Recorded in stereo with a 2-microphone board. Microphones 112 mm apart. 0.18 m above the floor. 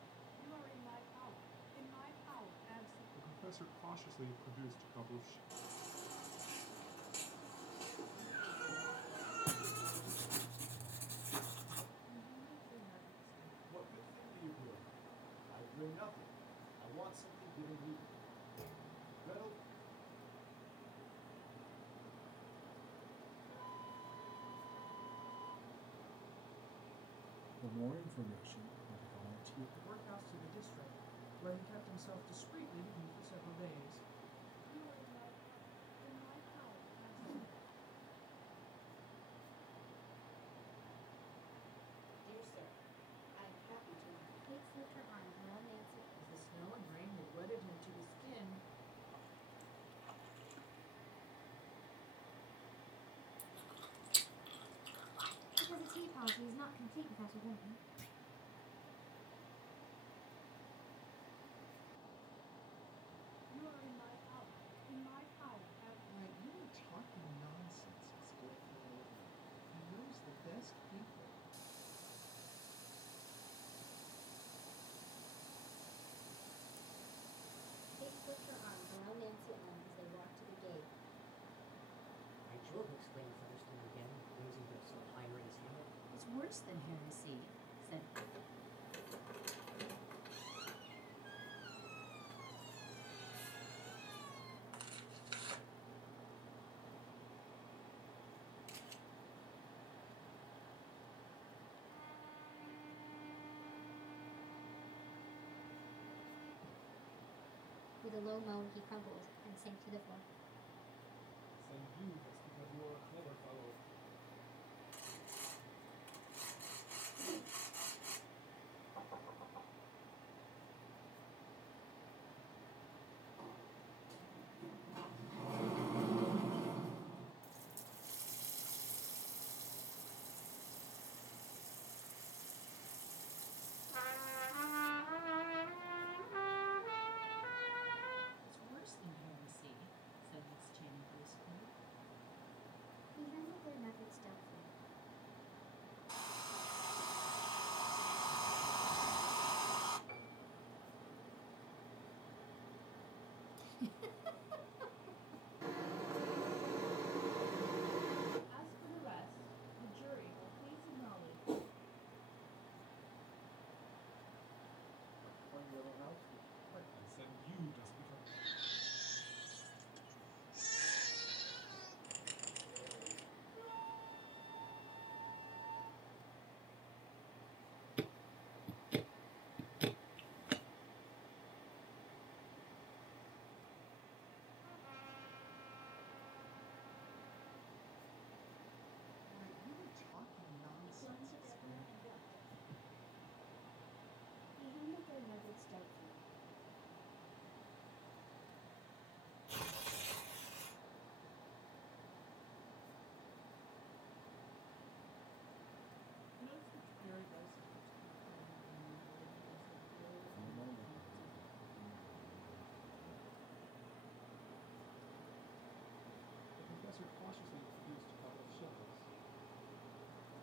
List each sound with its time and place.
0.4 s a woman speaking: centre (ahead or behind), 1.3 m
3.1 s a man speaking: 35° right (ahead or behind), 1.4 m
5.5 s a baby crying: 60° left (ahead or behind), 2.5 m
9.5 s writing: 20° right (ahead or behind), 1.4 m
12.1 s a woman speaking: 20° left (ahead or behind), 1.0 m
13.7 s a man speaking: 40° right (ahead or behind), 2 m
18.6 s a clunk: 30° left (ahead or behind), 1.4 m
23.5 s a flute: 55° left (ahead or behind), 0.7 m
27.6 s a man speaking: 20° right (ahead or behind), 1.0 m
29.8 s a woman speaking: 35° left (ahead or behind), 1.8 m
34.6 s a woman speaking: 60° left (ahead or behind), 3.5 m
37.2 s a whoosh: 35° left (ahead or behind), 1.4 m
42.2 s a woman speaking: 60° left (ahead or behind), 4 m
44.5 s a woman speaking: 20° left (ahead or behind), 1.5 m
46.2 s a woman speaking: 40° left (ahead or behind), 2 m
48.7 s a splash: 70° right (ahead or behind), 1.1 m
53.4 s chewing: 50° left (ahead or behind), 2.5 m
55.6 s a woman speaking: 25° left (ahead or behind), 2 m
58.0 s a clunk: 10° left (ahead or behind), 1.7 m
63.5 s a woman speaking: 30° left (ahead or behind), 1.5 m
66.0 s a woman speaking: 50° left (ahead or behind), 1.8 m
71.5 s frying: 35° left (ahead or behind), 0.6 m
78.0 s a woman speaking: 55° left (ahead or behind), 3 m
82.4 s a man speaking: 10° left (ahead or behind), 1.5 m
86.1 s a woman speaking: 25° right (ahead or behind), 1.2 m
88.2 s a squeak: 15° left (ahead or behind), 1.3 m
94.7 s tearing paper: 50° right (ahead or behind), 1.1 m
98.7 s a camera shutter: 25° right (ahead or behind), 1.6 m
101.8 s a violin: 75° left (ahead or behind), 3 m
106.6 s tape being pulled: 50° left (ahead or behind), 3 m
108.0 s a woman speaking: 30° left (ahead or behind), 1.4 m
111.5 s a man speaking: 70° left (ahead or behind), 3 m
114.9 s sawing: 15° left (ahead or behind), 1.4 m
117.2 s a whoosh: 65° left (ahead or behind), 3 m
119.0 s knocking: 55° left (ahead or behind), 3 m
123.4 s a sliding door: 30° right (ahead or behind), 1.4 m
127.4 s a running tap: 30° right (ahead or behind), 0.8 m
133.9 s a trumpet: 40° left (ahead or behind), 2 m
138.4 s a woman speaking: 50° right (ahead or behind), 2.5 m
143.2 s a woman speaking: 25° left (ahead or behind), 1.2 m
146.1 s a hair dryer: 40° left (ahead or behind), 0.8 m
150.1 s a piano: 45° left (ahead or behind), 2.5 m
153.6 s a giggle: 40° right (ahead or behind), 1.6 m
155.6 s boiling: 25° right (ahead or behind), 1.8 m
158.5 s a woman speaking: 75° left (ahead or behind), 4 m
161.5 s a whoosh: 55° left (ahead or behind), 1.3 m
165.2 s a man speaking: 55° left (ahead or behind), 4.5 m
166.9 s a man speaking: 75° left (ahead or behind), 4 m
168.3 s a baby crying: 55° left (ahead or behind), 2 m
172.0 s a bell: 20° right (ahead or behind), 2.0 m
173.5 s a flute: 55° right (ahead or behind), 2.5 m
178.0 s ticking: 15° right (ahead or behind), 0.6 m
184.6 s a trumpet: 25° right (ahead or behind), 1.0 m
189.3 s a woman speaking: 25° right (ahead or behind), 1.8 m
190.8 s a woman speaking: 65° left (ahead or behind), 3 m
192.5 s footsteps: 65° right (ahead or behind), 1.3 m
194.6 s a woman speaking: 70° left (ahead or behind), 4 m
199.5 s tearing paper: 80° left, 3.5 m
206.4 s a woman speaking: 55° left (ahead or behind), 2 m
210.3 s a man speaking: 70° left (ahead or behind), 3.5 m
216.6 s a man speaking: 50° left (ahead or behind), 4.5 m